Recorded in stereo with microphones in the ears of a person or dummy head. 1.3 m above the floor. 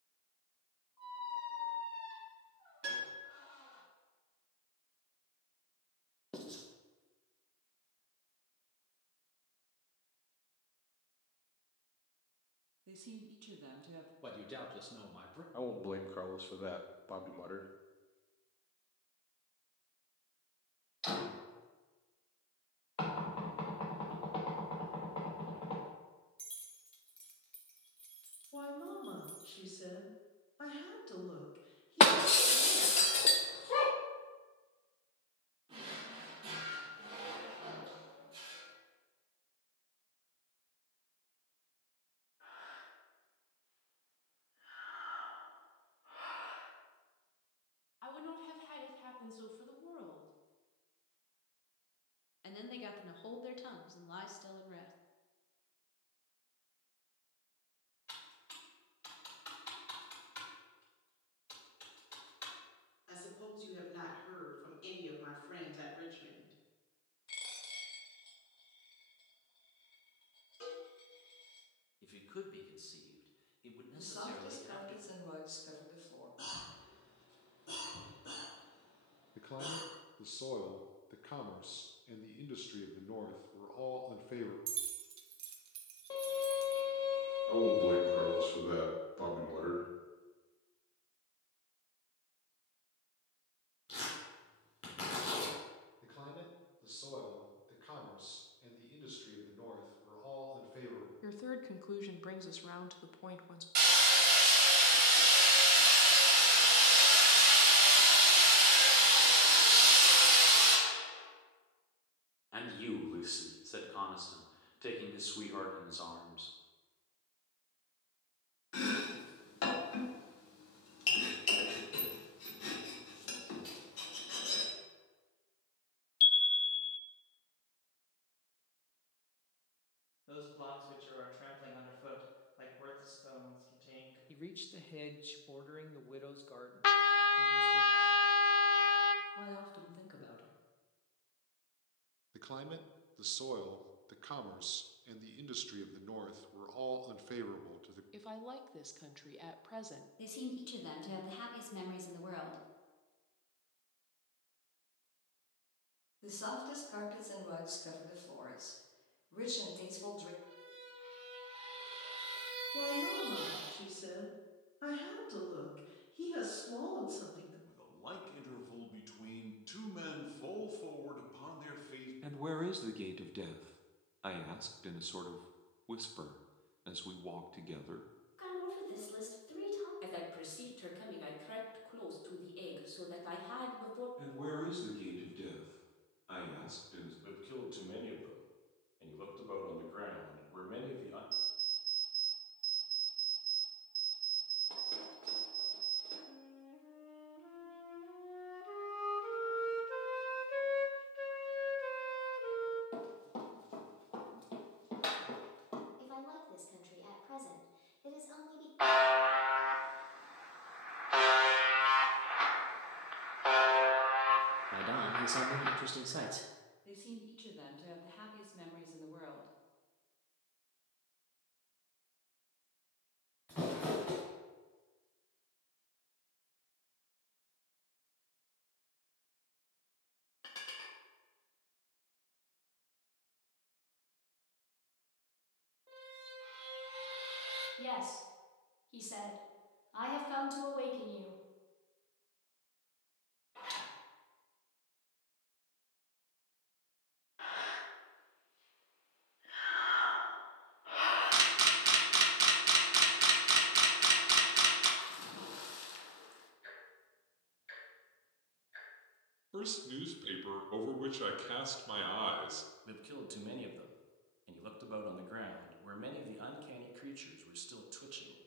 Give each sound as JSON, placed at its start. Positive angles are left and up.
{"t": 1.0, "sound": "a squeak", "side_deg": 20, "distance_m": 2.5}
{"t": 2.8, "sound": "a piano", "side_deg": -60, "distance_m": 1.8}
{"t": 6.3, "sound": "writing", "side_deg": 0, "distance_m": 1.2}
{"t": 12.9, "sound": "a woman speaking", "side_deg": -85, "distance_m": 0.6}
{"t": 14.2, "sound": "a man speaking", "side_deg": 0, "distance_m": 0.7}
{"t": 15.5, "sound": "a man speaking", "side_deg": 15, "distance_m": 0.6}
{"t": 21.0, "sound": "a door slam", "side_deg": -5, "distance_m": 2.5}
{"t": 23.0, "sound": "knocking", "side_deg": 30, "distance_m": 1.1}
{"t": 26.4, "sound": "keys jangling", "side_deg": 0, "distance_m": 1.0}
{"t": 28.5, "sound": "a woman speaking", "side_deg": 30, "distance_m": 2.5}
{"t": 32.0, "sound": "breaking glass", "side_deg": 35, "distance_m": 0.5}
{"t": 35.7, "sound": "a drawer", "side_deg": -20, "distance_m": 0.8}
{"t": 42.4, "sound": "breathing", "side_deg": 60, "distance_m": 2.5}
{"t": 48.0, "sound": "a woman speaking", "side_deg": 70, "distance_m": 1.4}
{"t": 52.4, "sound": "a woman speaking", "side_deg": 60, "distance_m": 0.8}
{"t": 58.1, "sound": "typing on a keyboard", "side_deg": 10, "distance_m": 3.0}
{"t": 63.1, "sound": "a woman speaking", "side_deg": 80, "distance_m": 3.0}
{"t": 67.3, "sound": "a dropped coin", "side_deg": 25, "distance_m": 0.8}
{"t": 70.6, "sound": "a cowbell", "side_deg": 45, "distance_m": 3.0}
{"t": 72.0, "sound": "a man speaking", "side_deg": 60, "distance_m": 1.3}
{"t": 74.0, "sound": "a woman speaking", "side_deg": 75, "distance_m": 1.8}
{"t": 76.4, "sound": "a cough", "side_deg": 65, "distance_m": 2.5}
{"t": 79.3, "sound": "a man speaking", "side_deg": 50, "distance_m": 0.5}
{"t": 84.7, "sound": "keys jangling", "side_deg": -35, "distance_m": 0.8}
{"t": 86.1, "sound": "a violin", "side_deg": 20, "distance_m": 0.5}
{"t": 87.5, "sound": "a man speaking", "side_deg": 75, "distance_m": 2.5}
{"t": 93.9, "sound": "tearing paper", "side_deg": 35, "distance_m": 3.0}
{"t": 96.0, "sound": "a man speaking", "side_deg": 25, "distance_m": 2.0}
{"t": 101.2, "sound": "a woman speaking", "side_deg": 75, "distance_m": 0.7}
{"t": 103.8, "sound": "hammering", "side_deg": -40, "distance_m": 1.1}
{"t": 112.5, "sound": "a man speaking", "side_deg": 20, "distance_m": 1.2}
{"t": 118.7, "sound": "chopping", "side_deg": 75, "distance_m": 1.5}
{"t": 123.6, "sound": "a microwave", "side_deg": 25, "distance_m": 3.0}
{"t": 126.2, "sound": "a chime", "side_deg": 40, "distance_m": 0.5}
{"t": 130.3, "sound": "a man speaking", "side_deg": 75, "distance_m": 1.6}
{"t": 134.3, "sound": "a man speaking", "side_deg": 10, "distance_m": 0.6}
{"t": 136.8, "sound": "a trumpet", "side_deg": 75, "distance_m": 0.5}
{"t": 139.2, "sound": "a man speaking", "side_deg": 45, "distance_m": 1.2}
{"t": 142.3, "sound": "a man speaking", "side_deg": -70, "distance_m": 0.5}
{"t": 148.1, "sound": "a woman speaking", "side_deg": -5, "distance_m": 0.5}
{"t": 150.2, "sound": "a woman speaking", "side_deg": 85, "distance_m": 1.2}
{"t": 156.2, "sound": "a woman speaking", "side_deg": 75, "distance_m": 2.0}
{"t": 160.4, "sound": "a squeak", "side_deg": -35, "distance_m": 0.7}
{"t": 162.7, "sound": "a woman speaking", "side_deg": 45, "distance_m": 3.0}
{"t": 167.7, "sound": "a man speaking", "side_deg": 15, "distance_m": 1.3}
{"t": 172.2, "sound": "a man speaking", "side_deg": -15, "distance_m": 0.5}
{"t": 178.4, "sound": "a woman speaking", "side_deg": 80, "distance_m": 2.5}
{"t": 180.0, "sound": "a woman speaking", "side_deg": 85, "distance_m": 2.5}
{"t": 184.2, "sound": "a man speaking", "side_deg": 45, "distance_m": 3.0}
{"t": 187.2, "sound": "a man speaking", "side_deg": 30, "distance_m": 2.5}
{"t": 191.3, "sound": "an alarm clock", "side_deg": -45, "distance_m": 1.6}
{"t": 196.3, "sound": "a flute", "side_deg": 5, "distance_m": 0.8}
{"t": 202.9, "sound": "running footsteps", "side_deg": 45, "distance_m": 2.0}
{"t": 206.0, "sound": "a woman speaking", "side_deg": 70, "distance_m": 2.5}
{"t": 208.8, "sound": "a buzzer", "side_deg": 0, "distance_m": 0.9}
{"t": 214.7, "sound": "a man speaking", "side_deg": -45, "distance_m": 0.6}
{"t": 216.8, "sound": "a woman speaking", "side_deg": 15, "distance_m": 1.4}
{"t": 223.5, "sound": "crumpling", "side_deg": 15, "distance_m": 1.9}
{"t": 230.4, "sound": "dishes clattering", "side_deg": 20, "distance_m": 1.1}
{"t": 235.9, "sound": "a squeak", "side_deg": -35, "distance_m": 1.2}
{"t": 237.8, "sound": "a woman speaking", "side_deg": 65, "distance_m": 1.9}
{"t": 243.6, "sound": "a zipper", "side_deg": 5, "distance_m": 2.5}
{"t": 247.4, "sound": "breathing", "side_deg": 40, "distance_m": 0.9}
{"t": 251.3, "sound": "a camera shutter", "side_deg": -25, "distance_m": 0.7}
{"t": 255.0, "sound": "a splash", "side_deg": 75, "distance_m": 1.0}
{"t": 256.6, "sound": "ticking", "side_deg": 25, "distance_m": 3.0}
{"t": 259.5, "sound": "a man speaking", "side_deg": -40, "distance_m": 0.9}
{"t": 262.9, "sound": "a man speaking", "side_deg": -85, "distance_m": 1.0}